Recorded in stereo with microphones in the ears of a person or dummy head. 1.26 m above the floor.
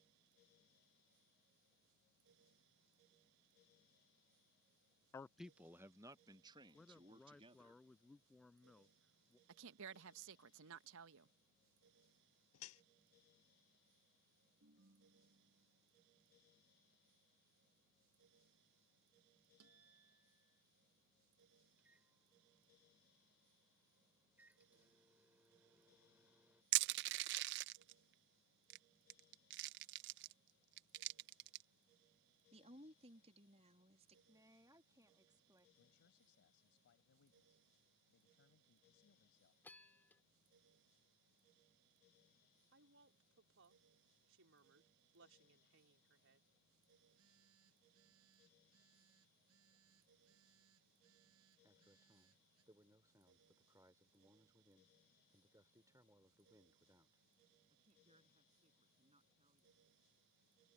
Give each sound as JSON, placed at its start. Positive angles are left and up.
{"t": 5.1, "sound": "a man speaking", "side_deg": 20}
{"t": 6.7, "sound": "a man speaking", "side_deg": 5}
{"t": 9.5, "sound": "a woman speaking", "side_deg": -75}
{"t": 12.5, "sound": "dripping", "side_deg": 80}
{"t": 14.6, "sound": "a ringtone", "side_deg": -65}
{"t": 19.6, "sound": "a guitar", "side_deg": -85}
{"t": 21.8, "sound": "a microwave", "side_deg": -10}
{"t": 26.7, "sound": "crushing", "side_deg": -60}
{"t": 32.5, "sound": "a woman speaking", "side_deg": -35}
{"t": 34.3, "sound": "a woman speaking", "side_deg": -15}
{"t": 35.8, "sound": "a man speaking", "side_deg": 65}
{"t": 39.6, "sound": "a bell", "side_deg": 10}
{"t": 42.7, "sound": "a woman speaking", "side_deg": -65}
{"t": 47.0, "sound": "a phone buzzing", "side_deg": -80}
{"t": 51.6, "sound": "a man speaking", "side_deg": -15}
{"t": 57.7, "sound": "a woman speaking", "side_deg": -35}